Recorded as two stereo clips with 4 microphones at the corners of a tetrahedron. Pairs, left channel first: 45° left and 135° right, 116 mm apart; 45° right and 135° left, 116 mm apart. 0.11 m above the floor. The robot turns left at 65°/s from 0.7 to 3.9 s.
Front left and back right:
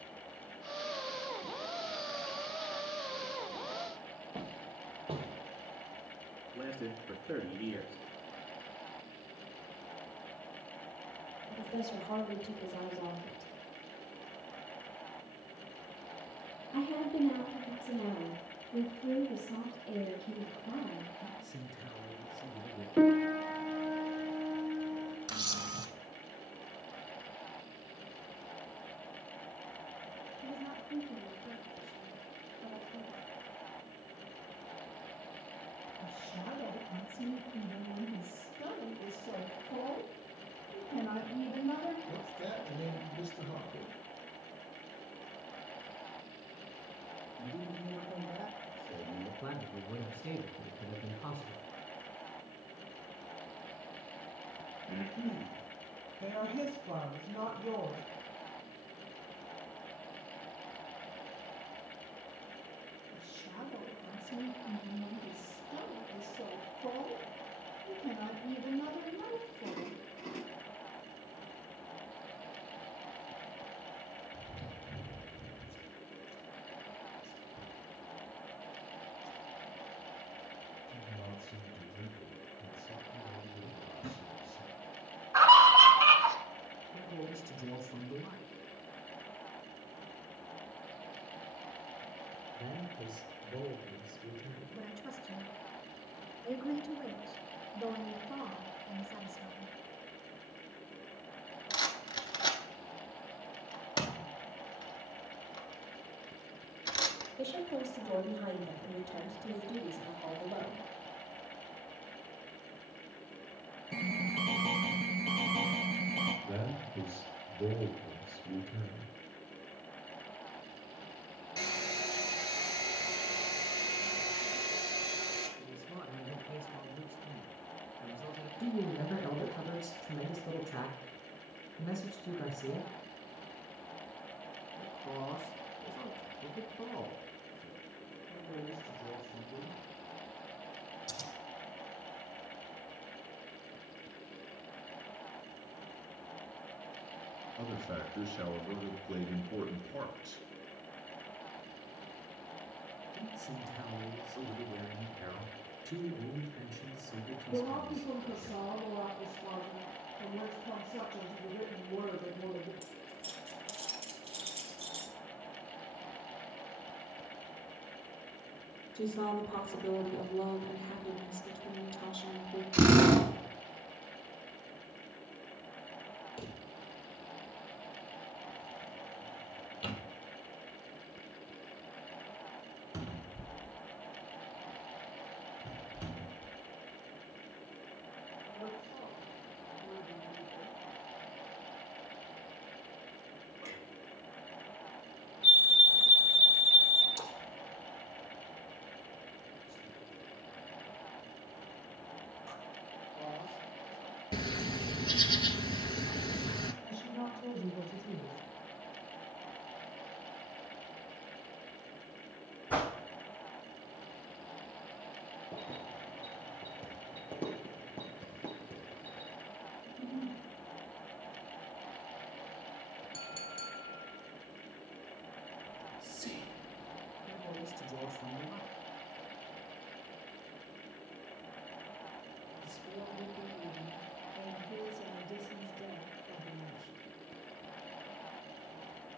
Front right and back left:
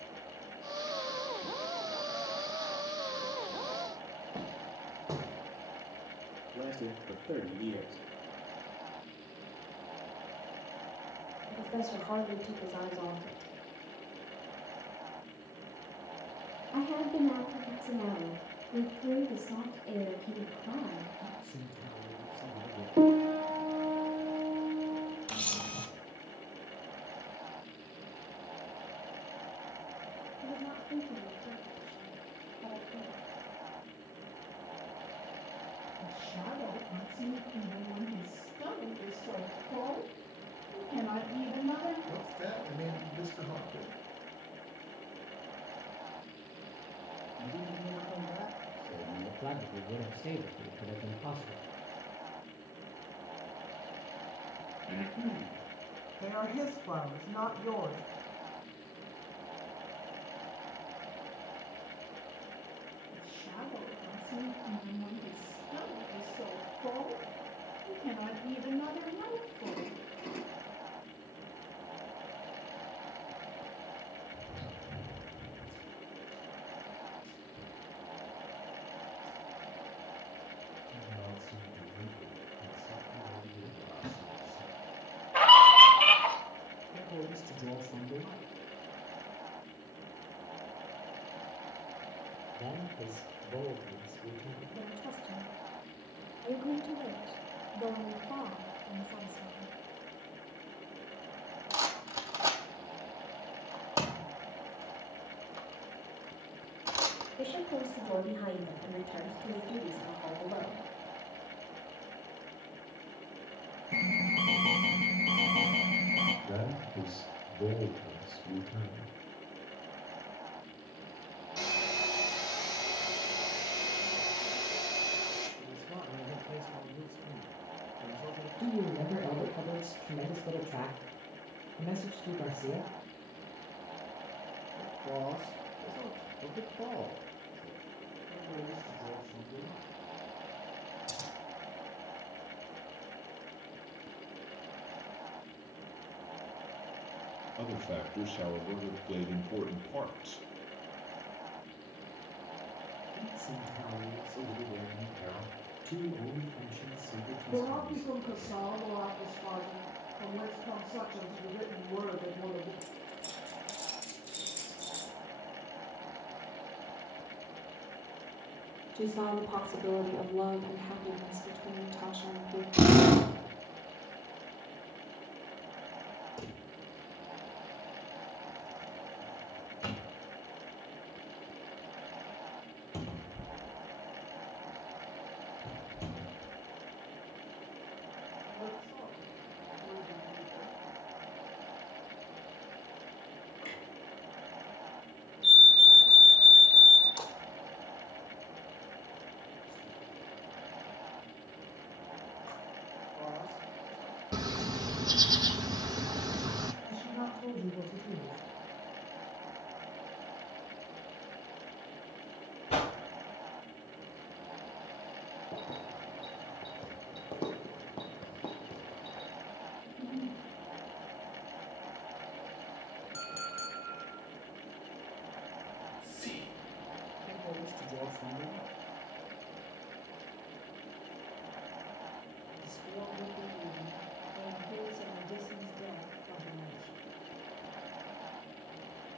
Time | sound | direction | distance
4.3 | footsteps | straight behind | 1.1 m
6.5 | a man speaking | 170° left | 1.4 m
11.5 | a woman speaking | 20° left | 3.5 m
16.7 | a woman speaking | 15° left | 2.5 m
21.2 | a man speaking | 45° right | 1.8 m
23.0 | a piano | 135° left | 0.7 m
25.3 | a camera shutter | 115° right | 0.9 m
30.4 | a woman speaking | 105° right | 2.0 m
36.0 | a woman speaking | 25° left | 6.5 m
42.1 | a man speaking | 30° left | 4 m
47.4 | a man speaking | 75° right | 3 m
49.4 | a man speaking | straight ahead | 1.1 m
54.9 | breathing | 10° right | 4.5 m
56.2 | a woman speaking | 110° right | 2.5 m
63.1 | a woman speaking | 5° right | 4.5 m
69.6 | footsteps | 10° right | 6.5 m
74.3 | chewing | 30° left | 3.5 m
80.9 | a man speaking | 20° left | 4.5 m
83.6 | a drawer | 20° left | 4.5 m
85.3 | a scream | 110° right | 1.2 m
86.9 | a man speaking | 5° left | 1.6 m
92.6 | a man speaking | 150° right | 1.5 m
94.7 | a woman speaking | 50° right | 1.8 m
101.7 | a rattle | 80° left | 0.9 m
107.4 | a woman speaking | 75° right | 3.5 m
113.9 | an alarm | 45° right | 2.5 m
116.4 | a man speaking | 65° right | 2.5 m
121.6 | a hair dryer | straight ahead | 1.4 m
125.6 | a man speaking | 85° right | 1.8 m
128.6 | a man speaking | 15° left | 1.3 m
134.8 | a man speaking | 30° left | 1.2 m
138.3 | a man speaking | 15° right | 3 m
141.1 | scissors | 85° left | 1.6 m
147.6 | a man speaking | 135° right | 1.4 m
153.1 | a man speaking | 100° right | 2 m
157.5 | a woman speaking | straight ahead | 2.5 m
162.8 | keys jangling | 115° right | 2.5 m
168.9 | a woman speaking | 30° left | 2.5 m
172.7 | a drill | straight behind | 1.6 m
176.4 | a drawer | 5° left | 1.5 m
182.9 | a cupboard door | 90° right | 1.0 m
188.5 | a woman speaking | 10° left | 5.5 m
193.6 | a clunk | 75° right | 2.5 m
195.4 | a fire alarm | 35° right | 3.5 m
197.2 | a splash | 85° right | 3 m
202.9 | a man speaking | 20° left | 3.5 m
204.3 | a bird | 85° left | 0.5 m
206.8 | a woman speaking | 25° right | 4 m
212.7 | a whoosh | 30° right | 2 m
215.5 | keys jangling | 25° right | 2 m
219.9 | a giggle | 20° left | 6.5 m
223.1 | a clink | 65° left | 1.5 m
225.7 | whispering | 5° right | 5.5 m
227.3 | a man speaking | 15° left | 1.3 m
232.6 | a woman speaking | 90° right | 2.5 m